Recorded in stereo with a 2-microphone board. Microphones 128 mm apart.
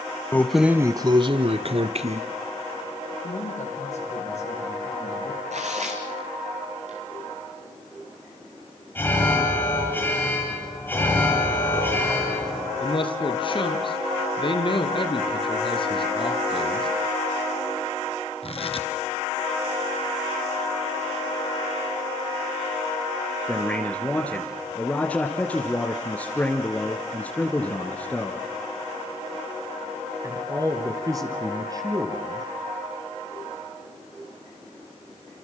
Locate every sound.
0.3 s keys jangling: 15° left (ahead or behind), 0.7 m; by 2.2 s 55° right (ahead or behind), 1.8 m
3.2 s a man speaking: 70° left (ahead or behind), 7.5 m
5.5 s tearing paper: 65° right (ahead or behind), 3.5 m
8.9 s an alarm: 15° left (ahead or behind), 6 m
12.8 s a man speaking: 45° left (ahead or behind), 3 m
18.4 s tearing paper: 50° left (ahead or behind), 2.5 m
23.5 s a man speaking: 10° left (ahead or behind), 2.5 m
30.2 s a man speaking: 30° right (ahead or behind), 2.5 m